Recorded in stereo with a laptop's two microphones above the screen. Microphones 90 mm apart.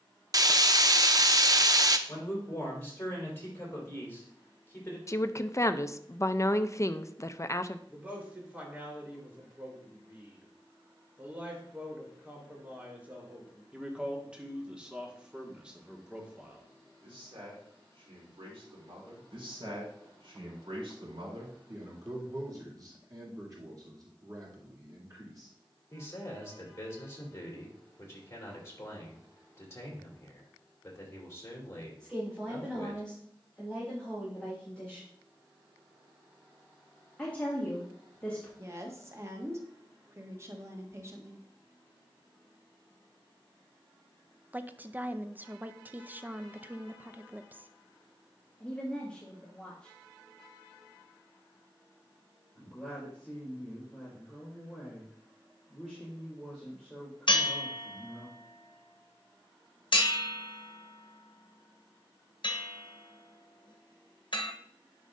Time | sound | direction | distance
0.3 | frying | 45° right (ahead or behind) | 0.5 m
2.1 | a man speaking | 25° left (ahead or behind) | 4 m
5.1 | a woman speaking | 35° left (ahead or behind) | 0.5 m
7.9 | a man speaking | 20° right (ahead or behind) | 3.5 m
13.7 | a man speaking | 10° right (ahead or behind) | 1.7 m
17.0 | a man speaking | 70° right (ahead or behind) | 3 m
19.3 | a man speaking | 75° right (ahead or behind) | 3.5 m
21.7 | a man speaking | 45° right (ahead or behind) | 2.5 m
25.9 | a man speaking | 30° left (ahead or behind) | 3 m
32.0 | a woman speaking | 10° left (ahead or behind) | 4 m
37.2 | a woman speaking | 20° left (ahead or behind) | 1.7 m
38.6 | a woman speaking | 30° right (ahead or behind) | 0.9 m
44.5 | a woman speaking | 20° right (ahead or behind) | 0.5 m
48.6 | a woman speaking | 15° left (ahead or behind) | 1.8 m
52.5 | a woman speaking | 5° left (ahead or behind) | 4 m
57.3 | a bell | 60° left (ahead or behind) | 1.0 m